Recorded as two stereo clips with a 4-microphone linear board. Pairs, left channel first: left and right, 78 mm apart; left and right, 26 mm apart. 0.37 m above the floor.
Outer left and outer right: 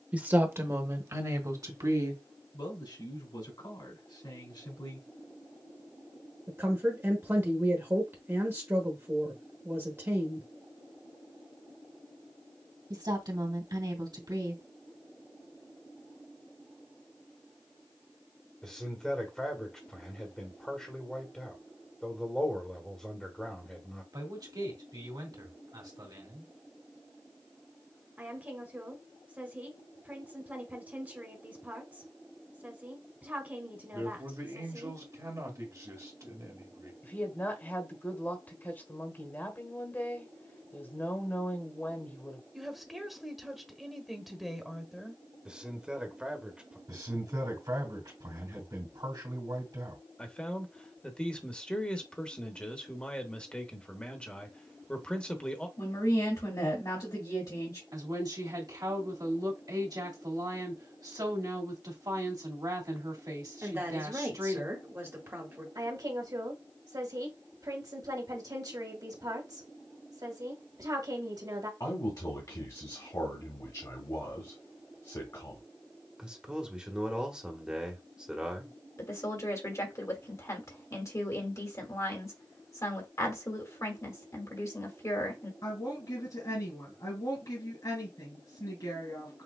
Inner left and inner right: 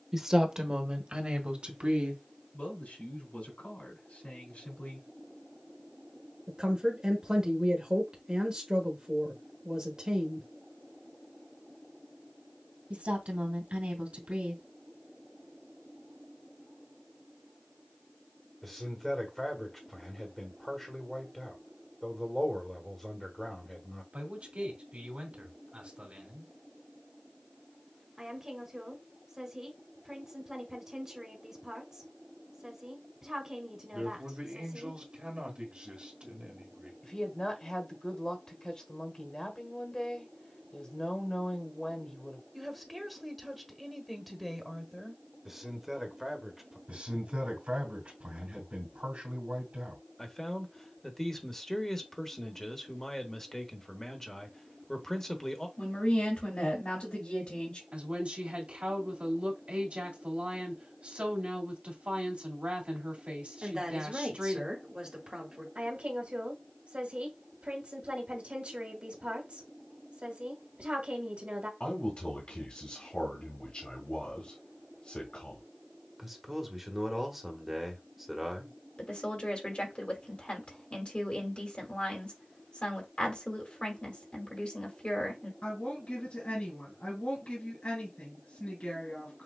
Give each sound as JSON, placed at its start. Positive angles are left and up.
{"t": 0.1, "sound": "a woman speaking", "side_deg": -20, "distance_m": 0.8}
{"t": 2.5, "sound": "a man speaking", "side_deg": 70, "distance_m": 2.5}
{"t": 6.5, "sound": "a woman speaking", "side_deg": -30, "distance_m": 1.0}
{"t": 12.9, "sound": "a woman speaking", "side_deg": -65, "distance_m": 2.5}
{"t": 18.6, "sound": "a man speaking", "side_deg": 10, "distance_m": 1.5}
{"t": 24.1, "sound": "a man speaking", "side_deg": -60, "distance_m": 2.0}
{"t": 28.2, "sound": "a woman speaking", "side_deg": -20, "distance_m": 1.4}
{"t": 33.9, "sound": "a man speaking", "side_deg": -45, "distance_m": 1.5}
{"t": 37.0, "sound": "a woman speaking", "side_deg": 25, "distance_m": 1.3}
{"t": 42.5, "sound": "a woman speaking", "side_deg": 0, "distance_m": 1.1}
{"t": 45.5, "sound": "a man speaking", "side_deg": -15, "distance_m": 1.0}
{"t": 46.9, "sound": "a man speaking", "side_deg": -60, "distance_m": 2.5}
{"t": 50.2, "sound": "a man speaking", "side_deg": 15, "distance_m": 1.0}
{"t": 55.8, "sound": "a woman speaking", "side_deg": 50, "distance_m": 2.0}
{"t": 57.9, "sound": "a woman speaking", "side_deg": -55, "distance_m": 2.0}
{"t": 63.6, "sound": "a woman speaking", "side_deg": -30, "distance_m": 1.5}
{"t": 65.8, "sound": "a woman speaking", "side_deg": -55, "distance_m": 1.8}
{"t": 71.8, "sound": "a man speaking", "side_deg": 50, "distance_m": 1.4}
{"t": 76.2, "sound": "a man speaking", "side_deg": -10, "distance_m": 1.2}
{"t": 79.0, "sound": "a woman speaking", "side_deg": 40, "distance_m": 1.9}
{"t": 85.6, "sound": "a woman speaking", "side_deg": 55, "distance_m": 2.5}